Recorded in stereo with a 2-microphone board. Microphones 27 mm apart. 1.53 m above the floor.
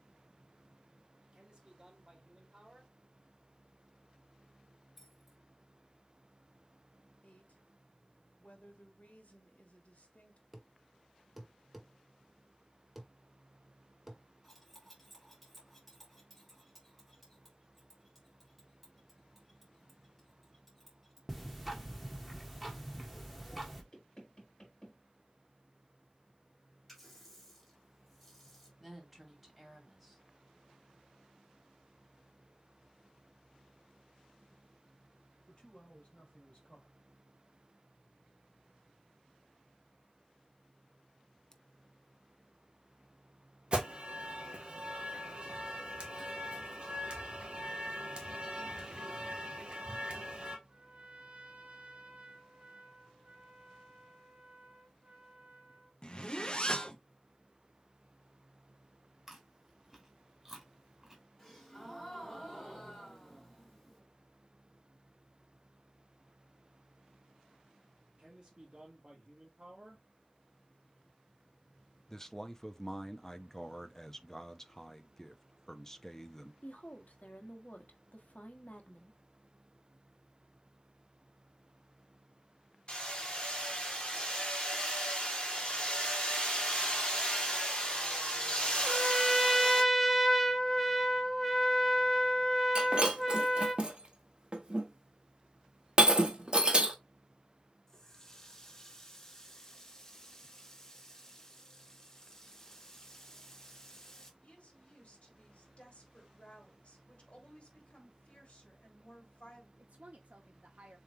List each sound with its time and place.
1.3 s a man speaking: 35° right (ahead or behind), 3 m
5.0 s keys jangling: 5° left (ahead or behind), 3 m
7.2 s a woman speaking: 65° left (ahead or behind), 1.4 m
10.5 s a thud: 5° right (ahead or behind), 0.9 m
14.4 s cutlery clinking: centre (ahead or behind), 3 m
21.3 s ticking: centre (ahead or behind), 1.3 m
23.9 s knocking: 25° left (ahead or behind), 3.5 m
26.9 s a running tap: 5° left (ahead or behind), 2 m
28.8 s a woman speaking: centre (ahead or behind), 2.5 m
35.5 s a man speaking: 50° left (ahead or behind), 2.5 m
41.5 s scissors: 25° left (ahead or behind), 0.7 m
43.7 s an alarm: 35° right (ahead or behind), 1.5 m
50.7 s a trumpet: 65° right (ahead or behind), 1.6 m
56.0 s a zipper: 35° left (ahead or behind), 0.7 m
59.3 s chewing: 15° right (ahead or behind), 2.0 m
61.4 s a gasp: 5° left (ahead or behind), 3.5 m
68.2 s a man speaking: 35° right (ahead or behind), 1.6 m
72.1 s a man speaking: 15° left (ahead or behind), 0.7 m
76.6 s a woman speaking: 80° left, 1.1 m
82.9 s hammering: 35° left (ahead or behind), 2.5 m
88.8 s a trumpet: centre (ahead or behind), 0.7 m
92.8 s breaking glass: 40° right (ahead or behind), 1.2 m
97.9 s a running tap: 15° left (ahead or behind), 0.9 m
104.4 s a woman speaking: 45° left (ahead or behind), 3 m
109.8 s a woman speaking: 75° right (ahead or behind), 0.8 m